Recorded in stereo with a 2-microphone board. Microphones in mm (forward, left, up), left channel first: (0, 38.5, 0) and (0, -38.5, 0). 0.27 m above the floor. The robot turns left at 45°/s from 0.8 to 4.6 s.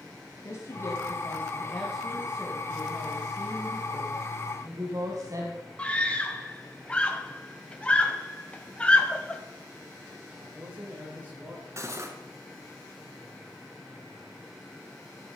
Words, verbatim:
This suggestion finds the absolute certainty of having seen it before, and we both said,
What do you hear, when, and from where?
0.5 s a woman speaking: 50° left, 1.7 m; by 5.6 s 120° right, 1.7 m
5.8 s a scream: 15° left (ahead or behind), 1.5 m
10.3 s a man speaking: 20° right (ahead or behind), 6 m
11.8 s cutlery clinking: 40° right (ahead or behind), 1.7 m